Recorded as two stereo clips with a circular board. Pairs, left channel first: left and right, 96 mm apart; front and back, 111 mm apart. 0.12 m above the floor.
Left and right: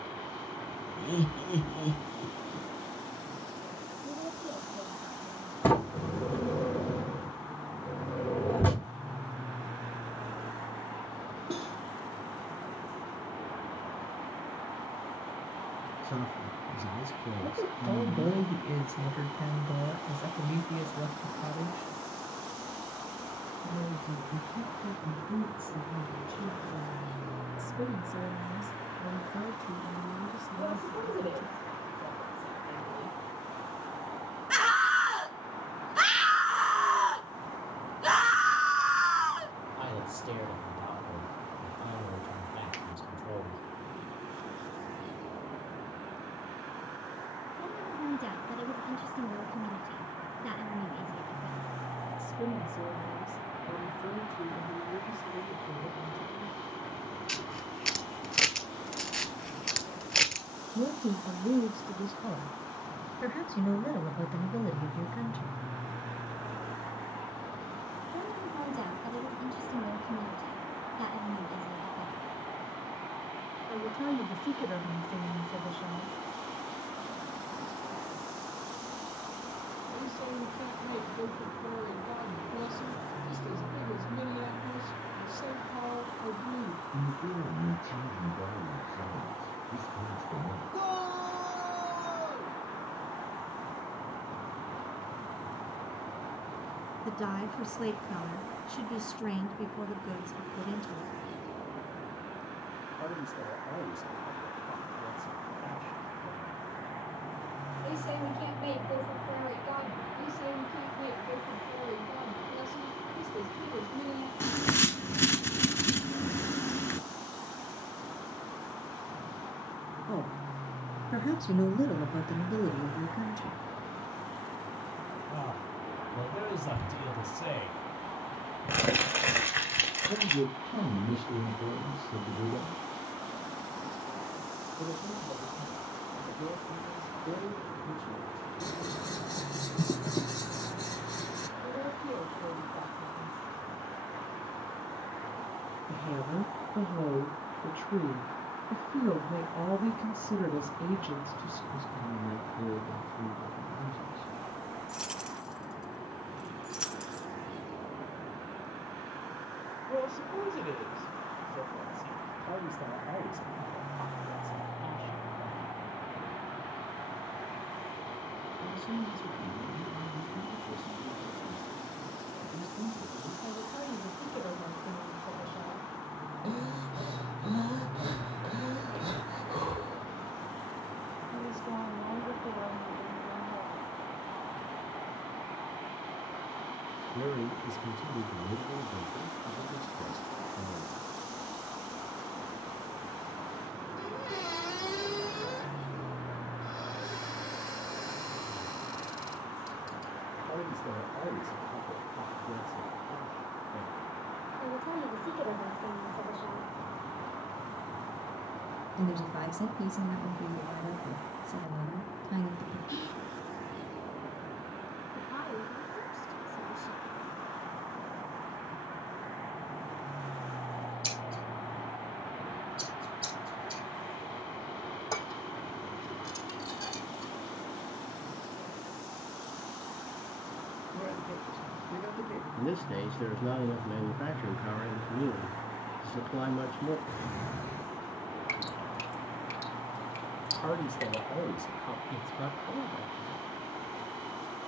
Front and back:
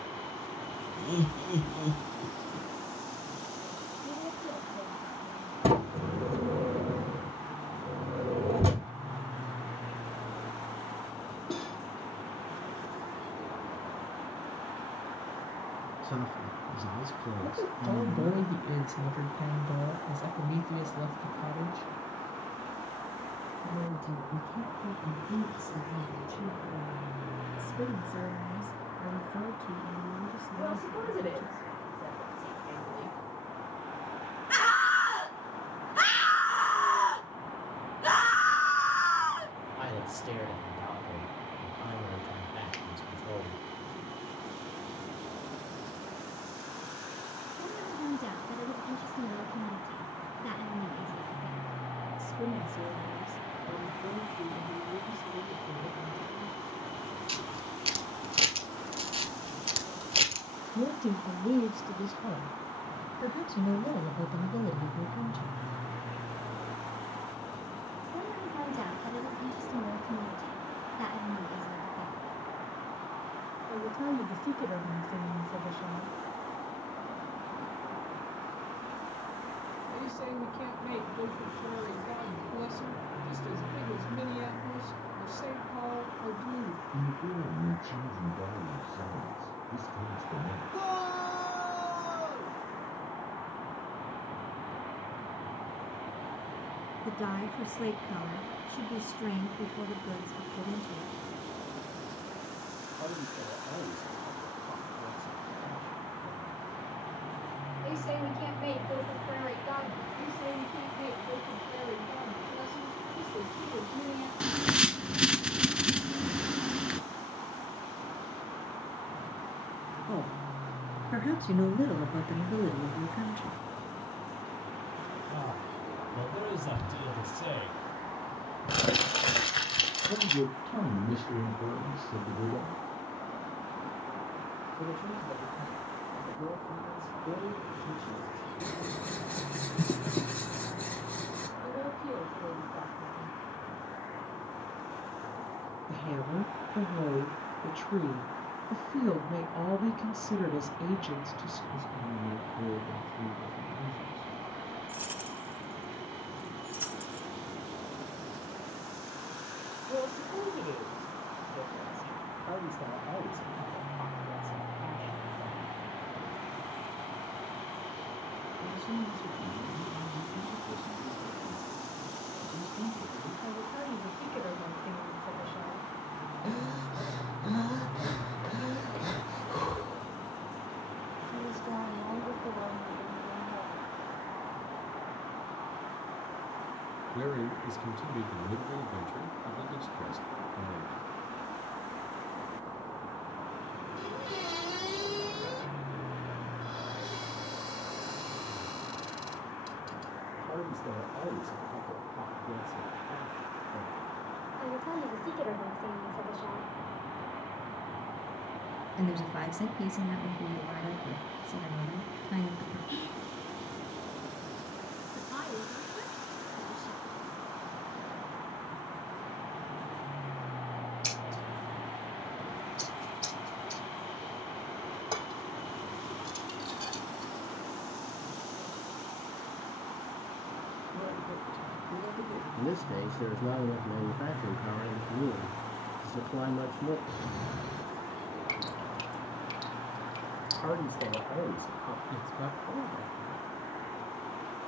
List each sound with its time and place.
1.0 s laughter: 40° left, 1.1 m
4.0 s a woman speaking: 65° right, 1.6 m
5.6 s a sliding door: 160° left, 1.9 m
11.5 s cutlery clinking: 90° right, 2.5 m
16.0 s a man speaking: 120° right, 1.4 m
17.4 s a woman speaking: 145° right, 1.7 m
23.6 s a woman speaking: 110° right, 6 m
27.6 s a woman speaking: 70° right, 1.5 m
30.6 s a woman speaking: 90° right, 5 m
34.5 s a scream: 30° right, 1.1 m
39.8 s a man speaking: 90° right, 4 m
42.7 s a finger snap: 60° right, 1.3 m
47.6 s a woman speaking: 40° right, 1.2 m
52.2 s a woman speaking: 140° left, 1.9 m
57.3 s a camera shutter: 170° left, 1.2 m
60.8 s a woman speaking: 95° right, 2 m
62.2 s a woman speaking: 20° left, 1.5 m
68.1 s a woman speaking: 115° right, 5 m
73.7 s a woman speaking: 170° right, 1.5 m
79.9 s a woman speaking: 120° right, 3 m
86.9 s a man speaking: 135° right, 1.5 m
90.7 s a shout: 110° right, 5 m
97.0 s a woman speaking: 25° left, 1.1 m
102.8 s a man speaking: 170° right, 2 m
107.8 s a woman speaking: 85° right, 5.5 m
110.2 s a woman speaking: 70° right, 2.5 m
114.4 s a bird: 110° left, 0.6 m
120.1 s a woman speaking: 70° left, 1.7 m
125.3 s a man speaking: 150° left, 2.5 m
126.8 s crumpling: 30° right, 1.4 m
130.1 s a man speaking: 85° right, 3 m
134.8 s a man speaking: 100° right, 3 m
138.6 s scissors: 70° left, 0.9 m
141.6 s a woman speaking: 90° right, 4 m
145.9 s a woman speaking: 80° right, 1.4 m
151.7 s a man speaking: 150° left, 1.8 m
154.9 s keys jangling: 155° right, 0.8 m
159.9 s a woman speaking: 170° right, 2 m
162.3 s a man speaking: 110° right, 2 m
168.6 s a man speaking: 105° right, 3.5 m
173.4 s a woman speaking: 75° left, 2 m
176.4 s breathing: 85° right, 4 m
181.3 s a woman speaking: 125° right, 3.5 m
187.1 s a man speaking: 100° right, 1.4 m
194.0 s a squeak: 140° left, 2.5 m
200.3 s a man speaking: 95° right, 1.6 m
204.6 s a woman speaking: 100° right, 6 m
209.0 s a woman speaking: 100° right, 1.9 m
212.9 s whispering: 55° left, 1.4 m
215.2 s a woman speaking: 85° left, 1.5 m
221.0 s scissors: 80° right, 3.5 m
225.1 s dishes clattering: 140° left, 2 m
230.9 s a man speaking: 165° right, 2.0 m
232.6 s a man speaking: 25° left, 1.2 m
237.1 s a drawer: 30° left, 0.8 m
238.5 s dripping: 145° left, 1.5 m
240.4 s a man speaking: 40° left, 1.5 m
242.1 s a man speaking: straight behind, 1.5 m